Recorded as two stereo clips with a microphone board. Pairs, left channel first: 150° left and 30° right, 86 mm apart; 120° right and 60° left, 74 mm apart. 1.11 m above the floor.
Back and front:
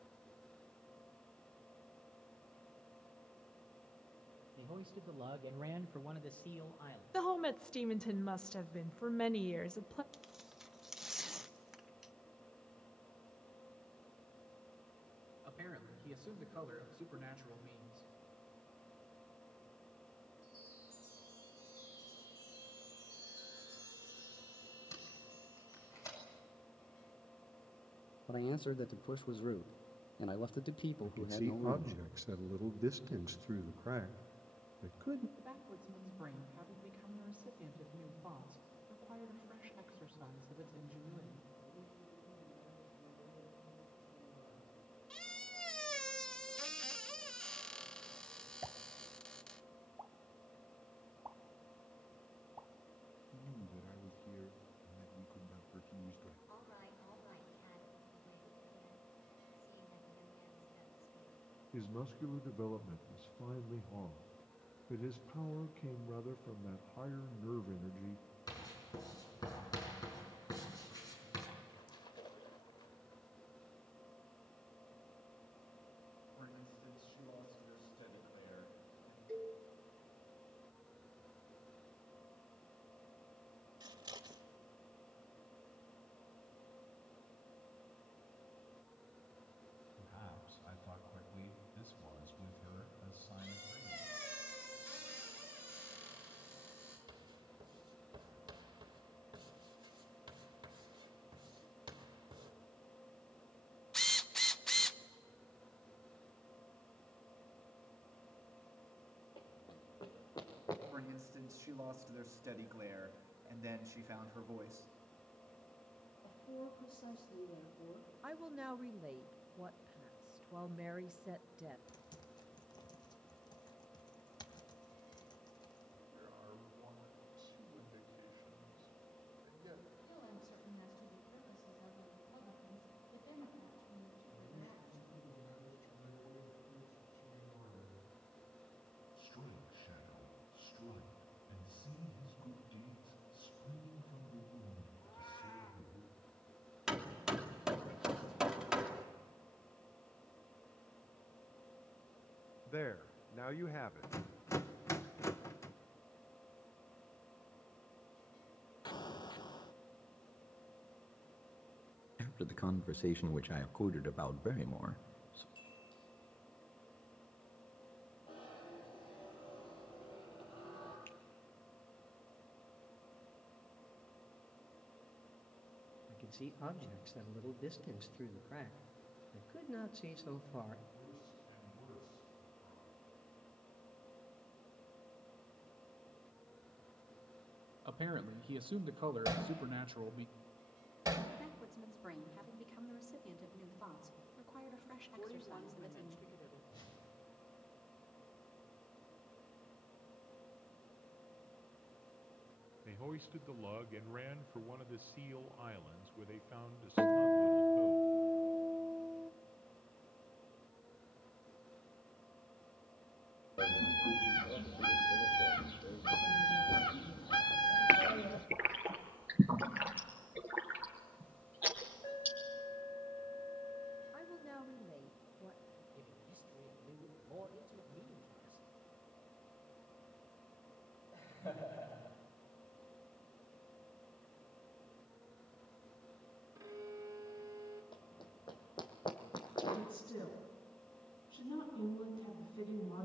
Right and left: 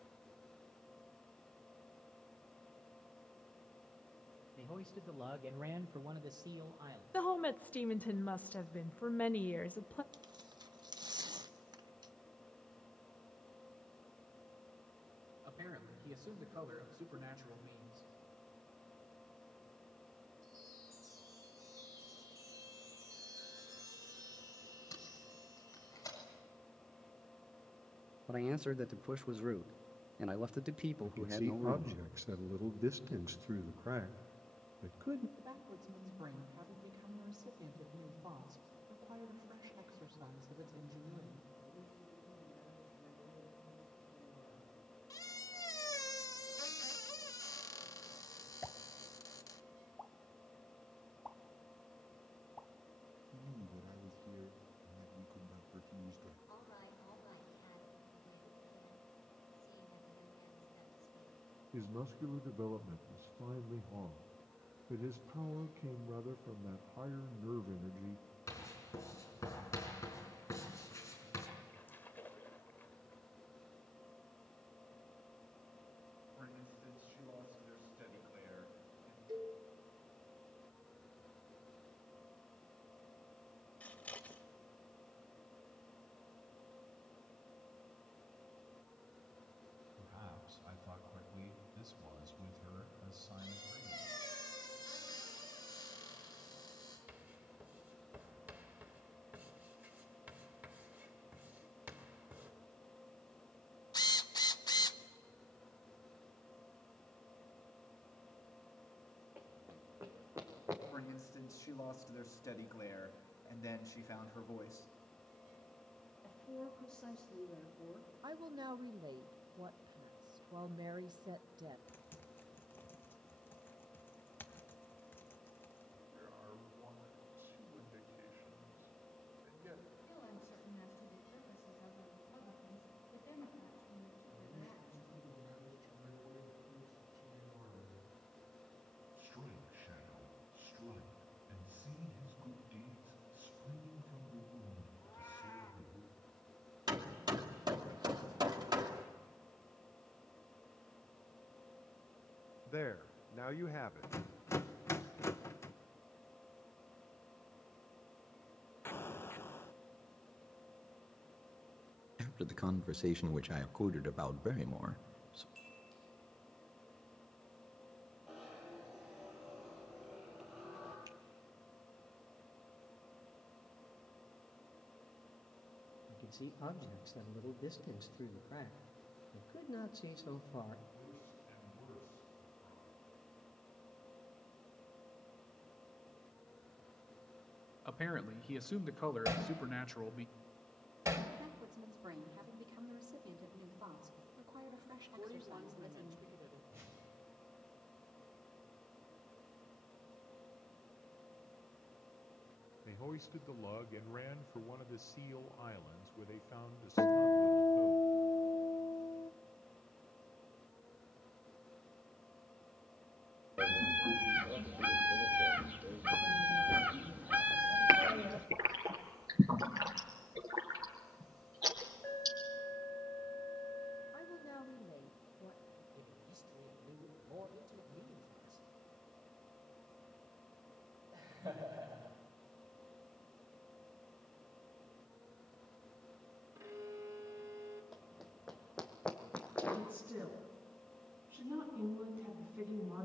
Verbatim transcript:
They hoisted the lug and ran for one of the Seal Islands. The home at Steventon must have been, for many years, a place. Apparently, he assumed the color of supernatural means. But I answered that to push was rude, and I left it to people who had no room. Objects at a little distance through the crack. I couldn't. The backwoodsman's brain, having become the recipient of new thoughts, required a fresh exercise of its ingenuity. He knew that I was here and that we could not refuse him. All right, all right, Cat. His muscular development was finely harmed, but his power came rather from that higher nerve energy For instance, she lost her steady glare. Perhaps, I thought quickly, this was, with her, a sign of freedom. For an instant, she lost their steady glare, and then she found her voice. For precisely, therefore, I will now relate what passed while Mary sat dead. There are one, two indications, and yet... Still uncertain as to the purposes of the Republicans, the Democrats wanted to bring back... managed to bring away the fruits of too many lives. Strike, Shadow, strike, and see his good deeds springing from the womb of the soul he will. There, now you have it. After the conversation which I have quoted about Barrymore, so I could see objects at a little distance through the crack. I could not see so far. Worse and worse. Apparently, he assumed the color of supernatural be- The backwoodsman's brain, having become the recipient of new thoughts, required a fresh exercise of its ingenuity. They hoisted the lug and ran for one of the Seal Islands, where they found a snug little cove. I will now relate what giving history a new, more intimate meaning to us. But still, should not England have the fitting mark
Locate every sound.
4.6 s a man speaking: 45° right, 1.3 m; by 7.0 s 95° left, 1.4 m
7.1 s a woman speaking: 150° right, 0.7 m
10.1 s tearing paper: 55° left, 0.8 m
15.4 s a man speaking: 50° left, 3.5 m
20.4 s a chime: 105° left, 6 m
24.9 s tape being pulled: 160° right, 7.5 m
28.3 s a man speaking: 135° left, 0.7 m
31.0 s a man speaking: 20° left, 1.1 m
35.4 s a woman speaking: 45° left, 3.5 m
41.5 s a man speaking: 160° left, 9 m
45.1 s a squeak: 130° right, 0.7 m
48.6 s a pop: 55° right, 1.0 m
53.3 s a man speaking: 80° left, 1.3 m
56.5 s a woman speaking: 155° right, 5 m
61.7 s a man speaking: 75° left, 0.8 m
68.5 s writing: 165° right, 5.5 m
71.7 s a splash: straight behind, 1.8 m
76.4 s a man speaking: 130° left, 5.5 m
79.3 s a cowbell: 75° left, 5 m
83.8 s scissors: 55° right, 1.6 m
90.0 s a man speaking: 85° left, 6 m
93.4 s a squeak: 150° right, 8 m
97.1 s writing: 5° right, 2.5 m
103.9 s a drill: 125° right, 0.7 m
109.4 s running footsteps: 125° left, 3.5 m; by 110.8 s 105° left, 5 m
110.9 s a man speaking: 85° right, 2.5 m
116.2 s a woman speaking: 160° left, 2.5 m
118.2 s a woman speaking: 50° left, 0.6 m
121.9 s typing on a keyboard: straight behind, 1.1 m
126.1 s a man speaking: 5° left, 3 m
130.1 s a woman speaking: 175° right, 4 m
134.3 s a man speaking: 100° left, 8.5 m
139.2 s a man speaking: 125° left, 7 m
145.0 s a cat meowing: 165° right, 2.0 m
146.9 s hammering: 50° left, 2.5 m
152.7 s a man speaking: 160° right, 0.6 m
154.0 s a rattle: 160° right, 1.0 m
158.8 s an explosion: straight behind, 0.5 m
162.2 s a man speaking: 125° left, 0.7 m
165.6 s a chime: 150° left, 5.5 m
168.3 s a zipper: 145° left, 8.5 m
171.1 s a finger snap: 85° left, 1.9 m
176.1 s a man speaking: 130° right, 1.6 m
180.9 s a man speaking: straight behind, 9 m
187.8 s a man speaking: 35° right, 1.1 m
189.2 s hammering: 20° left, 4 m
191.3 s a woman speaking: 60° left, 3 m
195.2 s a woman speaking: 90° left, 3.5 m
196.7 s a whoosh: 115° left, 7 m
202.8 s a man speaking: 95° right, 0.8 m
207.0 s a guitar: 110° right, 0.5 m
213.6 s a scream: 125° left, 1.6 m
217.9 s a gasp: 35° left, 3 m
222.0 s an alarm: straight behind, 9.5 m
224.1 s a woman speaking: 130° right, 1.3 m
225.9 s a man speaking: 40° left, 3.5 m
231.1 s laughter: 90° left, 7 m
236.6 s a violin: 15° left, 2 m
237.9 s running footsteps: 145° left, 2.5 m; by 239.8 s 170° left, 2.5 m
239.7 s a woman speaking: 125° left, 9 m